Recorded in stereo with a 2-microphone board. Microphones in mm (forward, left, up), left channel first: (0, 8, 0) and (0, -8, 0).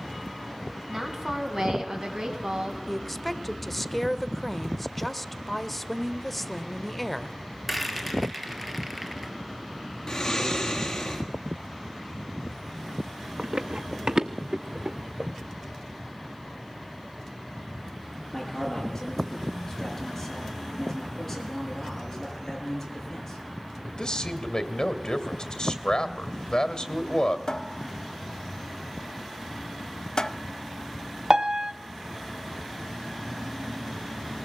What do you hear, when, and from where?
0.9 s a woman speaking: 25° right (ahead or behind), 3 m; by 2.8 s 65° right (ahead or behind), 3 m
2.9 s a woman speaking: 10° left (ahead or behind), 1.0 m
7.7 s a rattle: 15° right (ahead or behind), 2.5 m
10.1 s snoring: 25° left (ahead or behind), 3 m
13.4 s running footsteps: 70° right (ahead or behind), 1.4 m; by 15.3 s 30° right (ahead or behind), 1.5 m
18.3 s a man speaking: 10° left (ahead or behind), 7.5 m
23.8 s a man speaking: 45° left (ahead or behind), 1.8 m
27.5 s a cupboard door: 40° left (ahead or behind), 0.9 m
31.3 s a piano: 40° right (ahead or behind), 0.8 m